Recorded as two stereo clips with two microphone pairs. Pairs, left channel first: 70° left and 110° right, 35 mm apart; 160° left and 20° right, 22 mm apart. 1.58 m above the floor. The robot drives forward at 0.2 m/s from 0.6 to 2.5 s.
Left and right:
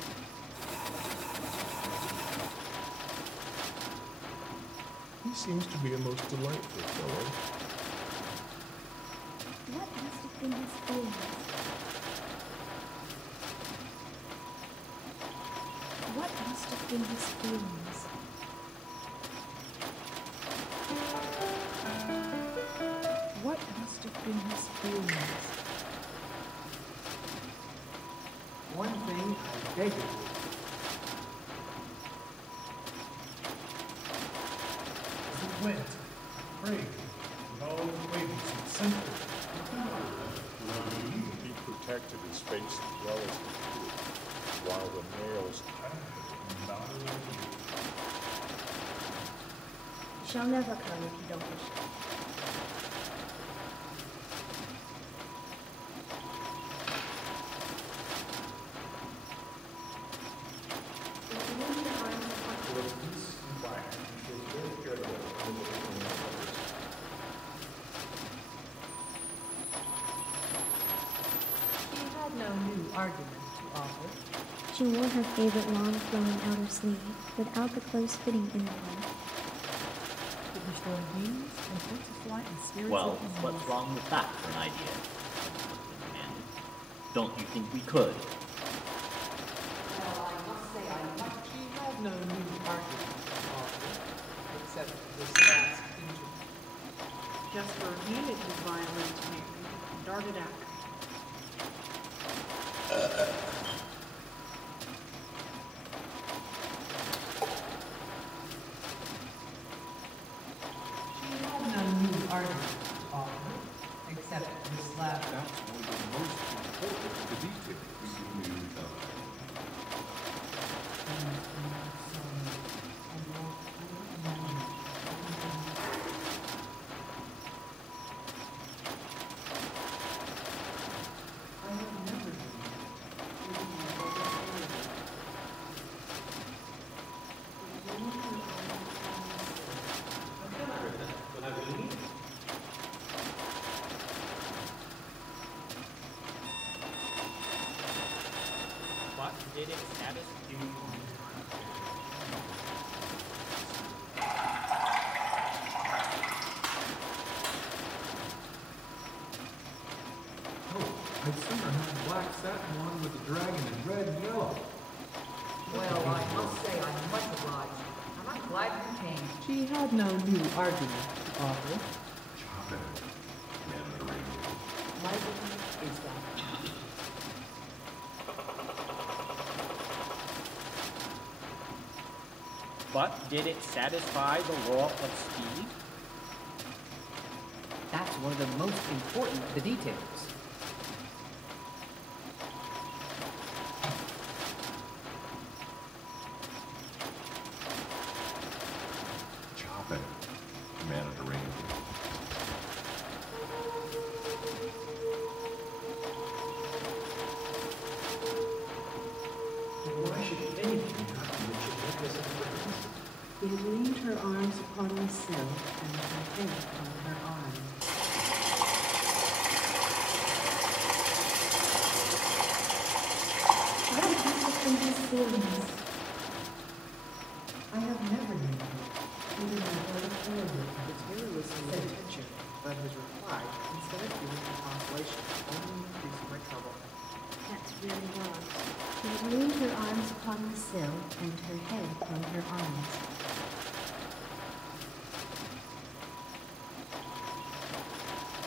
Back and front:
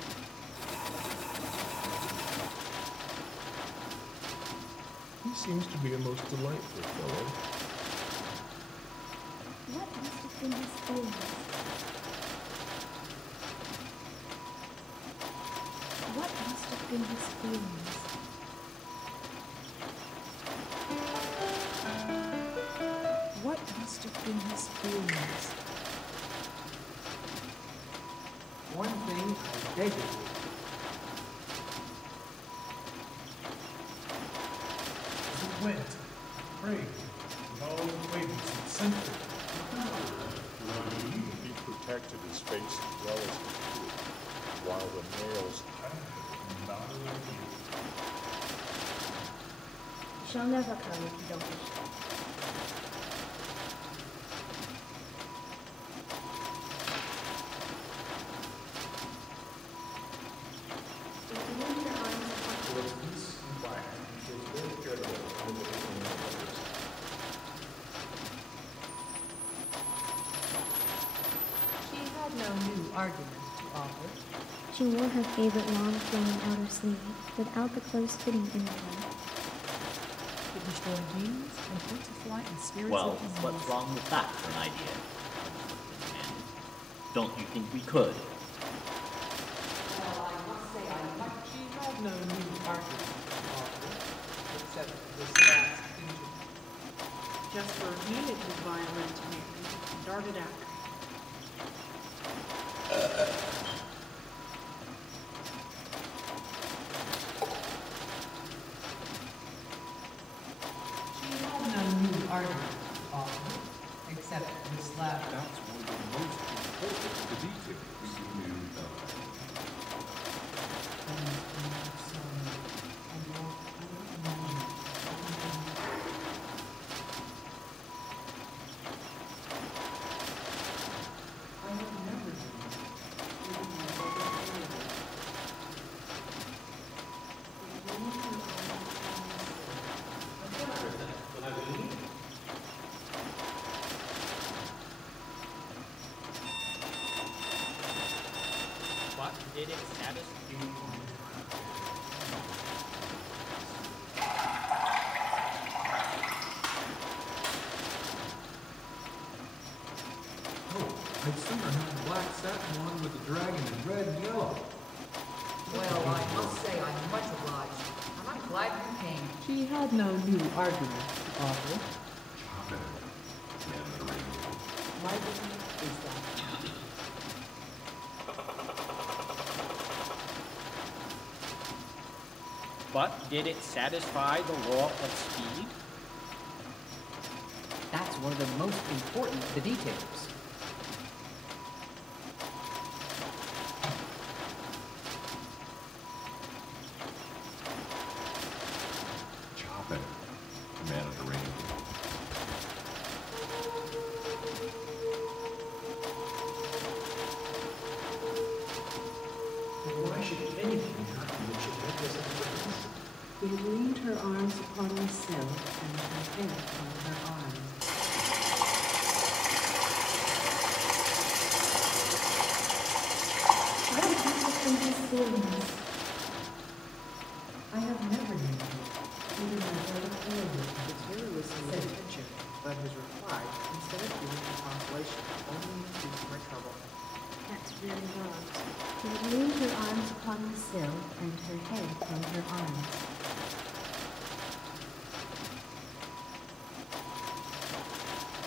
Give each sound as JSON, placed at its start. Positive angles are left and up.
{"t": 5.2, "sound": "a man speaking", "azimuth_deg": -60, "distance_m": 0.6}
{"t": 9.7, "sound": "a woman speaking", "azimuth_deg": -155, "distance_m": 1.0}
{"t": 16.1, "sound": "a woman speaking", "azimuth_deg": 175, "distance_m": 1.0}
{"t": 20.9, "sound": "a piano", "azimuth_deg": 65, "distance_m": 0.7}
{"t": 23.4, "sound": "a woman speaking", "azimuth_deg": -115, "distance_m": 0.5}
{"t": 25.1, "sound": "a finger snap", "azimuth_deg": -135, "distance_m": 3.5}
{"t": 28.7, "sound": "a man speaking", "azimuth_deg": -120, "distance_m": 2.0}
{"t": 35.3, "sound": "a man speaking", "azimuth_deg": -90, "distance_m": 2.5}
{"t": 39.5, "sound": "a man speaking", "azimuth_deg": 160, "distance_m": 8.5}
{"t": 41.4, "sound": "a man speaking", "azimuth_deg": -65, "distance_m": 0.7}
{"t": 45.7, "sound": "a man speaking", "azimuth_deg": 115, "distance_m": 6.0}
{"t": 50.2, "sound": "a woman speaking", "azimuth_deg": 175, "distance_m": 1.6}
{"t": 56.9, "sound": "a dropped coin", "azimuth_deg": 140, "distance_m": 4.0}
{"t": 61.3, "sound": "a woman speaking", "azimuth_deg": -120, "distance_m": 6.0}
{"t": 62.6, "sound": "a man speaking", "azimuth_deg": 125, "distance_m": 4.0}
{"t": 68.9, "sound": "a camera shutter", "azimuth_deg": 145, "distance_m": 3.0}
{"t": 71.8, "sound": "a woman speaking", "azimuth_deg": 90, "distance_m": 1.2}
{"t": 74.7, "sound": "a woman speaking", "azimuth_deg": -170, "distance_m": 0.7}
{"t": 80.5, "sound": "a woman speaking", "azimuth_deg": 45, "distance_m": 0.6}
{"t": 82.9, "sound": "a man speaking", "azimuth_deg": -145, "distance_m": 1.0}
{"t": 89.8, "sound": "a woman speaking", "azimuth_deg": 155, "distance_m": 5.0}
{"t": 91.4, "sound": "a woman speaking", "azimuth_deg": 150, "distance_m": 2.5}
{"t": 95.3, "sound": "a rattle", "azimuth_deg": -140, "distance_m": 1.0}
{"t": 97.5, "sound": "a woman speaking", "azimuth_deg": -155, "distance_m": 2.0}
{"t": 102.9, "sound": "a bird", "azimuth_deg": 145, "distance_m": 2.0}
{"t": 107.1, "sound": "a splash", "azimuth_deg": 150, "distance_m": 2.0}
{"t": 111.1, "sound": "a woman speaking", "azimuth_deg": -100, "distance_m": 7.5}
{"t": 115.3, "sound": "a man speaking", "azimuth_deg": -120, "distance_m": 1.3}
{"t": 118.0, "sound": "a man speaking", "azimuth_deg": 170, "distance_m": 7.5}
{"t": 121.0, "sound": "a woman speaking", "azimuth_deg": -90, "distance_m": 3.5}
{"t": 125.8, "sound": "a clunk", "azimuth_deg": 135, "distance_m": 5.5}
{"t": 131.6, "sound": "a woman speaking", "azimuth_deg": -155, "distance_m": 9.5}
{"t": 134.0, "sound": "a squeak", "azimuth_deg": 180, "distance_m": 2.0}
{"t": 137.6, "sound": "a woman speaking", "azimuth_deg": -120, "distance_m": 7.5}
{"t": 140.4, "sound": "a man speaking", "azimuth_deg": -175, "distance_m": 4.0}
{"t": 146.4, "sound": "an alarm clock", "azimuth_deg": 95, "distance_m": 2.5}
{"t": 149.2, "sound": "a man speaking", "azimuth_deg": -90, "distance_m": 0.8}
{"t": 150.5, "sound": "a man speaking", "azimuth_deg": 155, "distance_m": 5.5}
{"t": 154.1, "sound": "dripping", "azimuth_deg": 175, "distance_m": 7.0}
{"t": 156.6, "sound": "a gunshot", "azimuth_deg": -150, "distance_m": 5.5}
{"t": 160.7, "sound": "a man speaking", "azimuth_deg": 95, "distance_m": 3.0}
{"t": 165.7, "sound": "a woman speaking", "azimuth_deg": 115, "distance_m": 4.0}
{"t": 169.4, "sound": "a woman speaking", "azimuth_deg": 135, "distance_m": 0.6}
{"t": 172.4, "sound": "a man speaking", "azimuth_deg": -170, "distance_m": 4.5}
{"t": 175.0, "sound": "a woman speaking", "azimuth_deg": -160, "distance_m": 2.5}
{"t": 176.3, "sound": "a cough", "azimuth_deg": -135, "distance_m": 9.0}
{"t": 178.2, "sound": "a gunshot", "azimuth_deg": 100, "distance_m": 1.4}
{"t": 182.9, "sound": "a man speaking", "azimuth_deg": -110, "distance_m": 0.7}
{"t": 187.9, "sound": "a man speaking", "azimuth_deg": -145, "distance_m": 1.1}
{"t": 193.8, "sound": "a microwave", "azimuth_deg": 125, "distance_m": 0.8}
{"t": 199.6, "sound": "a man speaking", "azimuth_deg": 140, "distance_m": 1.5}
{"t": 201.4, "sound": "tapping", "azimuth_deg": 160, "distance_m": 0.7}
{"t": 203.3, "sound": "a flute", "azimuth_deg": -90, "distance_m": 1.6}
{"t": 209.8, "sound": "a man speaking", "azimuth_deg": 130, "distance_m": 5.5}
{"t": 213.4, "sound": "a woman speaking", "azimuth_deg": 135, "distance_m": 1.6}
{"t": 217.8, "sound": "boiling", "azimuth_deg": -115, "distance_m": 3.0}
{"t": 223.9, "sound": "a woman speaking", "azimuth_deg": 175, "distance_m": 3.5}
{"t": 227.7, "sound": "a woman speaking", "azimuth_deg": -95, "distance_m": 3.0}
{"t": 230.9, "sound": "a man speaking", "azimuth_deg": -145, "distance_m": 2.5}
{"t": 237.5, "sound": "a woman speaking", "azimuth_deg": -105, "distance_m": 2.0}
{"t": 239.0, "sound": "a woman speaking", "azimuth_deg": 145, "distance_m": 1.4}
{"t": 242.0, "sound": "a pop", "azimuth_deg": -155, "distance_m": 1.6}